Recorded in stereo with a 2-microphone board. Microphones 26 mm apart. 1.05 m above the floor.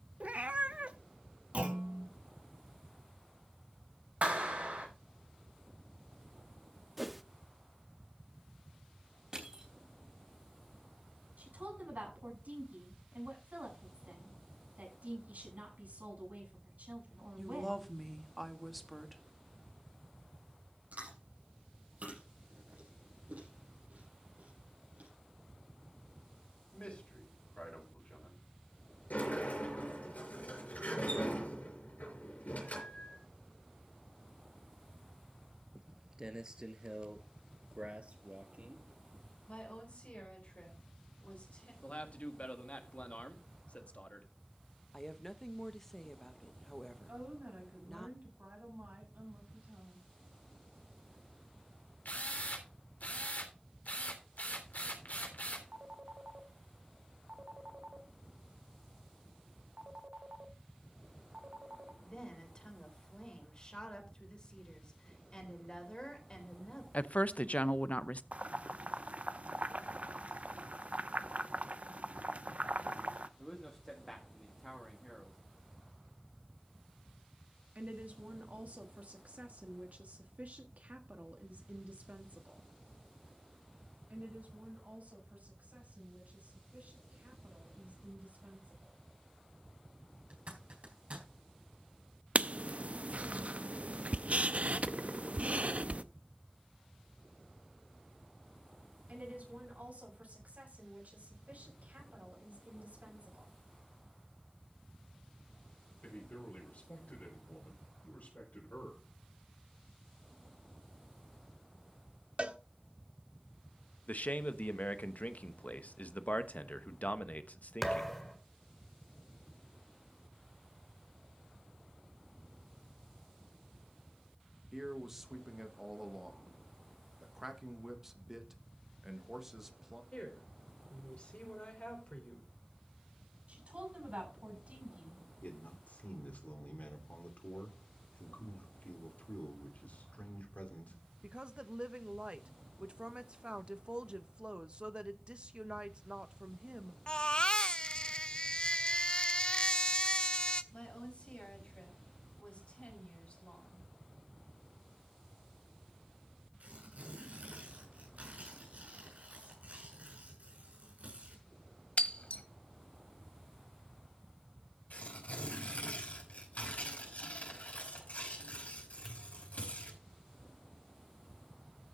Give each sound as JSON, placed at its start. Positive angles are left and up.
{"t": 0.2, "sound": "a cat meowing", "side_deg": -60, "distance_m": 0.8}
{"t": 1.5, "sound": "a clunk", "side_deg": -65, "distance_m": 4.0}
{"t": 4.2, "sound": "a clap", "side_deg": -60, "distance_m": 5.5}
{"t": 7.0, "sound": "a whoosh", "side_deg": -5, "distance_m": 0.7}
{"t": 9.3, "sound": "crushing", "side_deg": -30, "distance_m": 3.5}
{"t": 11.4, "sound": "a woman speaking", "side_deg": -85, "distance_m": 7.5}
{"t": 17.4, "sound": "a woman speaking", "side_deg": 0, "distance_m": 1.5}
{"t": 20.9, "sound": "chewing", "side_deg": -80, "distance_m": 6.5}
{"t": 26.7, "sound": "a man speaking", "side_deg": 50, "distance_m": 5.0}
{"t": 29.1, "sound": "a sliding door", "side_deg": 80, "distance_m": 5.5}
{"t": 35.8, "sound": "footsteps", "side_deg": -20, "distance_m": 1.4}
{"t": 39.5, "sound": "a woman speaking", "side_deg": 65, "distance_m": 3.5}
{"t": 41.8, "sound": "a man speaking", "side_deg": 60, "distance_m": 1.8}
{"t": 44.9, "sound": "a woman speaking", "side_deg": 15, "distance_m": 1.0}
{"t": 47.1, "sound": "a woman speaking", "side_deg": -85, "distance_m": 6.5}
{"t": 52.0, "sound": "a drill", "side_deg": 80, "distance_m": 3.0}
{"t": 55.7, "sound": "a phone ringing", "side_deg": -50, "distance_m": 1.4}
{"t": 62.0, "sound": "a woman speaking", "side_deg": 30, "distance_m": 3.5}
{"t": 66.9, "sound": "a woman speaking", "side_deg": 65, "distance_m": 0.6}
{"t": 68.3, "sound": "boiling", "side_deg": -55, "distance_m": 0.7}
{"t": 73.4, "sound": "a man speaking", "side_deg": 10, "distance_m": 2.0}
{"t": 77.8, "sound": "a woman speaking", "side_deg": -75, "distance_m": 1.5}
{"t": 84.1, "sound": "a woman speaking", "side_deg": -85, "distance_m": 7.0}
{"t": 90.3, "sound": "a zipper", "side_deg": -50, "distance_m": 3.5}
{"t": 92.3, "sound": "writing", "side_deg": -60, "distance_m": 0.5}
{"t": 99.1, "sound": "a woman speaking", "side_deg": -80, "distance_m": 7.5}
{"t": 106.0, "sound": "a man speaking", "side_deg": 80, "distance_m": 4.5}
{"t": 112.4, "sound": "a cowbell", "side_deg": -55, "distance_m": 1.0}
{"t": 114.1, "sound": "a man speaking", "side_deg": 75, "distance_m": 0.9}
{"t": 117.8, "sound": "a thud", "side_deg": 5, "distance_m": 1.8}
{"t": 124.7, "sound": "a man speaking", "side_deg": -15, "distance_m": 1.5}
{"t": 130.1, "sound": "a woman speaking", "side_deg": 45, "distance_m": 4.0}
{"t": 133.5, "sound": "a woman speaking", "side_deg": -55, "distance_m": 6.5}
{"t": 135.4, "sound": "a man speaking", "side_deg": 75, "distance_m": 2.5}
{"t": 141.2, "sound": "a woman speaking", "side_deg": -40, "distance_m": 1.0}
{"t": 147.1, "sound": "a baby crying", "side_deg": 35, "distance_m": 0.5}
{"t": 150.7, "sound": "a woman speaking", "side_deg": 55, "distance_m": 5.0}
{"t": 156.6, "sound": "tearing paper", "side_deg": -70, "distance_m": 6.0}
{"t": 162.0, "sound": "breaking glass", "side_deg": 55, "distance_m": 1.3}
{"t": 164.9, "sound": "tearing paper", "side_deg": 70, "distance_m": 5.5}
{"t": 169.0, "sound": "a pop", "side_deg": -15, "distance_m": 1.6}